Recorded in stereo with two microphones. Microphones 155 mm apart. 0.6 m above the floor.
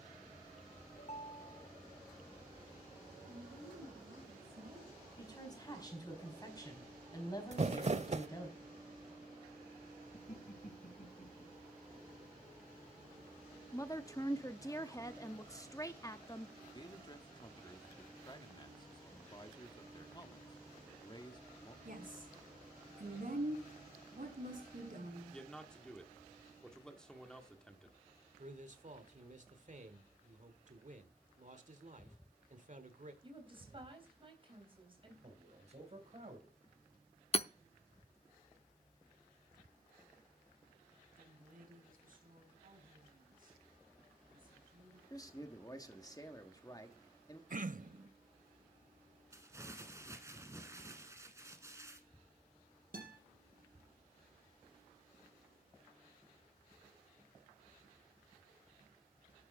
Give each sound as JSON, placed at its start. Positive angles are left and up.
{"t": 1.0, "sound": "a ringtone", "side_deg": 50, "distance_m": 0.6}
{"t": 3.2, "sound": "a woman speaking", "side_deg": -55, "distance_m": 4.0}
{"t": 5.2, "sound": "a woman speaking", "side_deg": 25, "distance_m": 4.5}
{"t": 7.5, "sound": "crumpling", "side_deg": -45, "distance_m": 0.6}
{"t": 10.1, "sound": "laughter", "side_deg": 60, "distance_m": 4.5}
{"t": 13.7, "sound": "a woman speaking", "side_deg": 20, "distance_m": 0.6}
{"t": 16.7, "sound": "a man speaking", "side_deg": 30, "distance_m": 1.0}
{"t": 21.9, "sound": "a woman speaking", "side_deg": -60, "distance_m": 6.5}
{"t": 25.3, "sound": "a man speaking", "side_deg": 5, "distance_m": 1.6}
{"t": 28.4, "sound": "a man speaking", "side_deg": -50, "distance_m": 1.7}
{"t": 33.2, "sound": "a woman speaking", "side_deg": -35, "distance_m": 4.0}
{"t": 35.2, "sound": "a man speaking", "side_deg": -45, "distance_m": 4.0}
{"t": 37.3, "sound": "hammering", "side_deg": 40, "distance_m": 0.5}
{"t": 41.2, "sound": "a woman speaking", "side_deg": -60, "distance_m": 5.5}
{"t": 45.1, "sound": "a man speaking", "side_deg": 25, "distance_m": 1.3}
{"t": 47.5, "sound": "throat clearing", "side_deg": -60, "distance_m": 0.6}
{"t": 49.3, "sound": "crumpling", "side_deg": -20, "distance_m": 1.4}
{"t": 52.9, "sound": "a guitar", "side_deg": -70, "distance_m": 6.0}